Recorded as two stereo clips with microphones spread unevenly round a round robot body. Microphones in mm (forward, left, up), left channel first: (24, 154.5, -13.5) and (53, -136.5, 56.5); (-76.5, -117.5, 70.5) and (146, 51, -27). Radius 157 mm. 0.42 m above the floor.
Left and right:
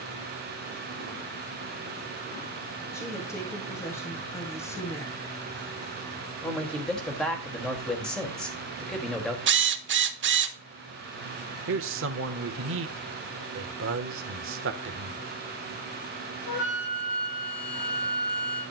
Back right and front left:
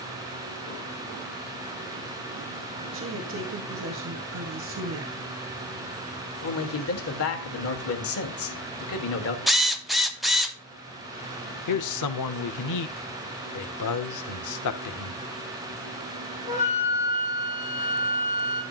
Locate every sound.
2.9 s a woman speaking: 20° left, 1.9 m
6.4 s a man speaking: 170° left, 1.6 m
9.5 s a drill: 35° right, 1.0 m
11.7 s a man speaking: 130° right, 1.1 m
16.5 s a flute: 150° left, 4.5 m